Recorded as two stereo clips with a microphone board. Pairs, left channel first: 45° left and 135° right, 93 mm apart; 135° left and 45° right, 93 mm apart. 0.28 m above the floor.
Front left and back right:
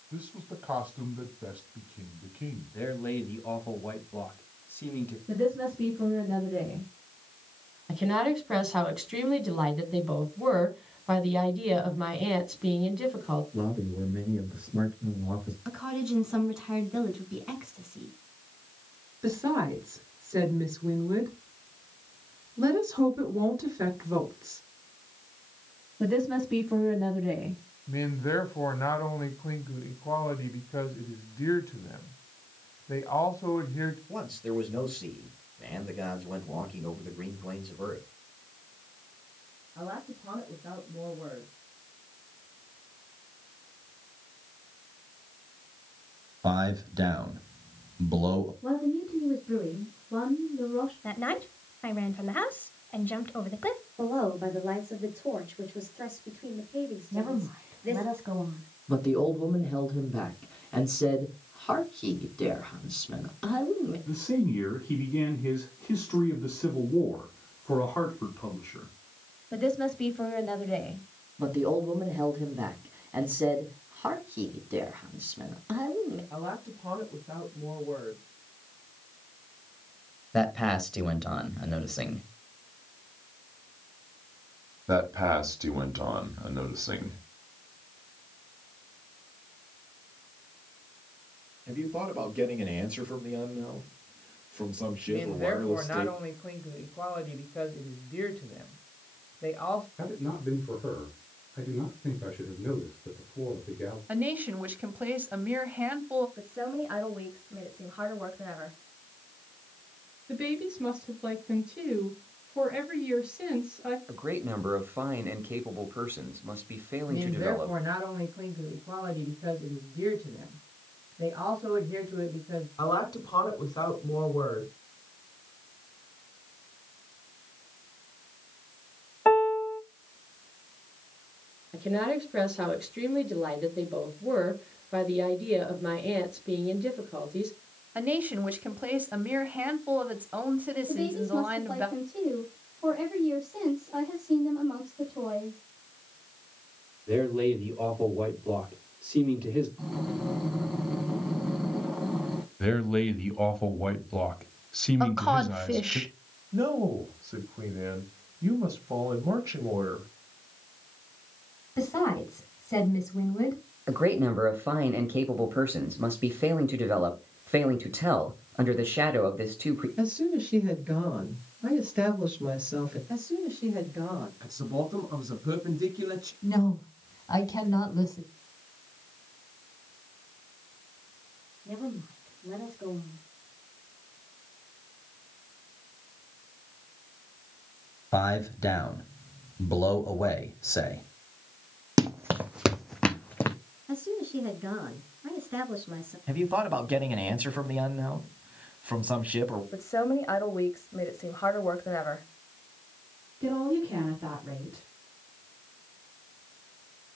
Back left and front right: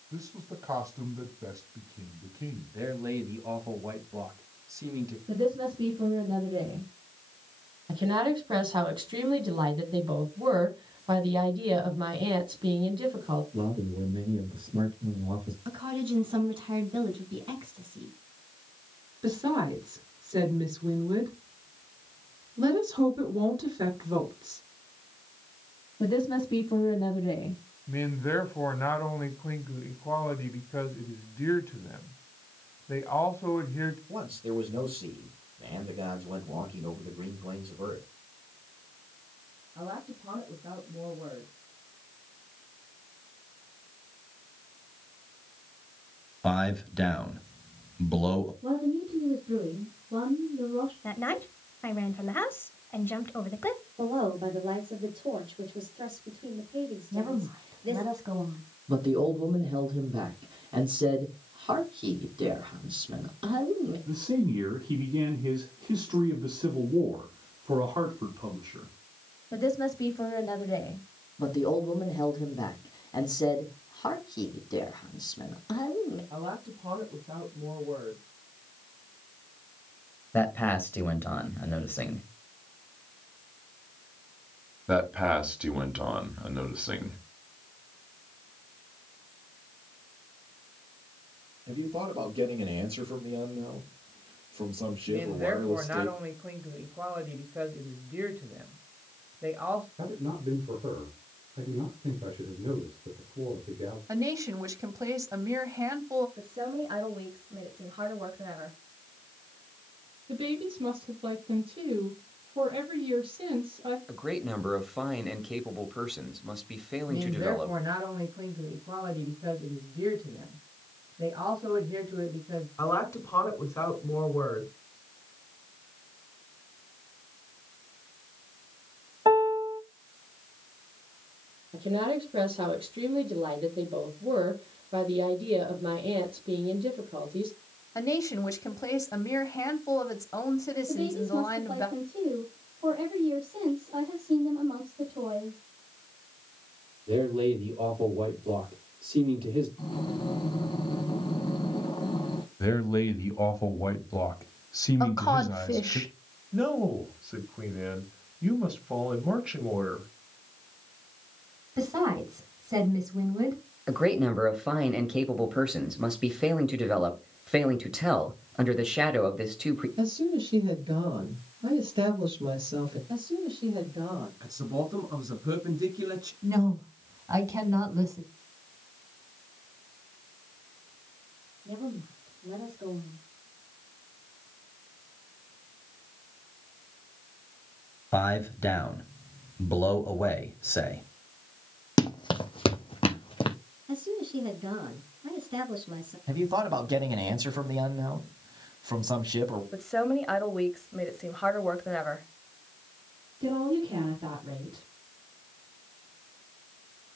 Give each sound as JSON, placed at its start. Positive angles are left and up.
{"t": 0.1, "sound": "a man speaking", "azimuth_deg": -70, "distance_m": 1.9}
{"t": 2.7, "sound": "a man speaking", "azimuth_deg": -10, "distance_m": 2.0}
{"t": 5.3, "sound": "a woman speaking", "azimuth_deg": -65, "distance_m": 4.0}
{"t": 7.9, "sound": "a woman speaking", "azimuth_deg": -50, "distance_m": 3.0}
{"t": 13.5, "sound": "a man speaking", "azimuth_deg": -60, "distance_m": 4.5}
{"t": 15.7, "sound": "a woman speaking", "azimuth_deg": -55, "distance_m": 3.5}
{"t": 19.2, "sound": "a woman speaking", "azimuth_deg": -80, "distance_m": 3.5}
{"t": 26.0, "sound": "a woman speaking", "azimuth_deg": 140, "distance_m": 1.6}
{"t": 27.9, "sound": "a man speaking", "azimuth_deg": 85, "distance_m": 1.5}
{"t": 34.1, "sound": "a man speaking", "azimuth_deg": -45, "distance_m": 5.0}
{"t": 39.8, "sound": "a woman speaking", "azimuth_deg": -80, "distance_m": 5.5}
{"t": 46.4, "sound": "a man speaking", "azimuth_deg": -145, "distance_m": 1.5}
{"t": 48.6, "sound": "a woman speaking", "azimuth_deg": -45, "distance_m": 3.0}
{"t": 51.0, "sound": "a woman speaking", "azimuth_deg": 95, "distance_m": 1.0}
{"t": 54.0, "sound": "a woman speaking", "azimuth_deg": -65, "distance_m": 5.5}
{"t": 57.1, "sound": "a woman speaking", "azimuth_deg": -75, "distance_m": 1.5}
{"t": 58.9, "sound": "a man speaking", "azimuth_deg": -40, "distance_m": 3.5}
{"t": 64.1, "sound": "a man speaking", "azimuth_deg": -30, "distance_m": 3.0}
{"t": 69.5, "sound": "a woman speaking", "azimuth_deg": 125, "distance_m": 1.7}
{"t": 71.4, "sound": "a man speaking", "azimuth_deg": 160, "distance_m": 2.0}
{"t": 76.3, "sound": "a woman speaking", "azimuth_deg": -75, "distance_m": 5.0}
{"t": 80.3, "sound": "a man speaking", "azimuth_deg": 125, "distance_m": 1.6}
{"t": 84.9, "sound": "a man speaking", "azimuth_deg": -115, "distance_m": 2.0}
{"t": 91.7, "sound": "a man speaking", "azimuth_deg": -55, "distance_m": 4.5}
{"t": 95.1, "sound": "a man speaking", "azimuth_deg": -15, "distance_m": 1.3}
{"t": 100.0, "sound": "a man speaking", "azimuth_deg": -40, "distance_m": 4.0}
{"t": 104.1, "sound": "a woman speaking", "azimuth_deg": -75, "distance_m": 1.1}
{"t": 106.4, "sound": "a woman speaking", "azimuth_deg": -65, "distance_m": 3.5}
{"t": 110.3, "sound": "a woman speaking", "azimuth_deg": -55, "distance_m": 4.5}
{"t": 114.1, "sound": "a man speaking", "azimuth_deg": -130, "distance_m": 1.1}
{"t": 117.1, "sound": "a man speaking", "azimuth_deg": -85, "distance_m": 4.0}
{"t": 122.8, "sound": "a woman speaking", "azimuth_deg": 80, "distance_m": 3.0}
{"t": 129.2, "sound": "a piano", "azimuth_deg": -25, "distance_m": 0.7}
{"t": 131.7, "sound": "a woman speaking", "azimuth_deg": -50, "distance_m": 4.5}
{"t": 137.9, "sound": "a woman speaking", "azimuth_deg": 160, "distance_m": 1.2}
{"t": 140.9, "sound": "a woman speaking", "azimuth_deg": -45, "distance_m": 6.0}
{"t": 147.1, "sound": "a man speaking", "azimuth_deg": -60, "distance_m": 7.0}
{"t": 149.8, "sound": "breathing", "azimuth_deg": 140, "distance_m": 1.8}
{"t": 152.6, "sound": "a man speaking", "azimuth_deg": 125, "distance_m": 1.2}
{"t": 155.0, "sound": "a woman speaking", "azimuth_deg": 140, "distance_m": 1.3}
{"t": 156.5, "sound": "a man speaking", "azimuth_deg": -120, "distance_m": 1.6}
{"t": 161.8, "sound": "a woman speaking", "azimuth_deg": -10, "distance_m": 2.5}
{"t": 163.9, "sound": "a man speaking", "azimuth_deg": -120, "distance_m": 1.0}
{"t": 170.0, "sound": "a woman speaking", "azimuth_deg": -60, "distance_m": 4.5}
{"t": 173.1, "sound": "a woman speaking", "azimuth_deg": -70, "distance_m": 5.5}
{"t": 174.4, "sound": "a man speaking", "azimuth_deg": -90, "distance_m": 3.5}
{"t": 176.4, "sound": "a woman speaking", "azimuth_deg": 5, "distance_m": 2.5}
{"t": 181.7, "sound": "a woman speaking", "azimuth_deg": -60, "distance_m": 7.0}
{"t": 188.1, "sound": "a man speaking", "azimuth_deg": 85, "distance_m": 1.5}
{"t": 192.0, "sound": "running footsteps", "azimuth_deg": 175, "distance_m": 0.8}
{"t": 193.9, "sound": "a woman speaking", "azimuth_deg": -70, "distance_m": 3.0}
{"t": 196.3, "sound": "a man speaking", "azimuth_deg": -65, "distance_m": 1.5}
{"t": 199.7, "sound": "a woman speaking", "azimuth_deg": 50, "distance_m": 1.1}
{"t": 203.4, "sound": "a woman speaking", "azimuth_deg": -70, "distance_m": 4.0}